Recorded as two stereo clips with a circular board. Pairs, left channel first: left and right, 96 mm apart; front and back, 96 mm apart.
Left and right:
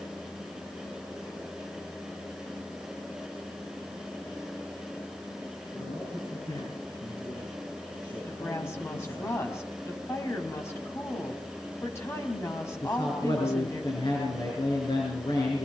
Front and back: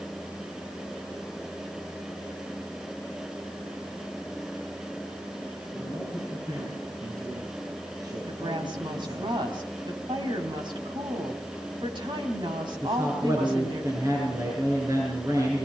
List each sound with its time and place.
5.7 s a man speaking: 130° left, 9.5 m
8.3 s a woman speaking: 150° left, 4 m
12.8 s a man speaking: 125° left, 5.5 m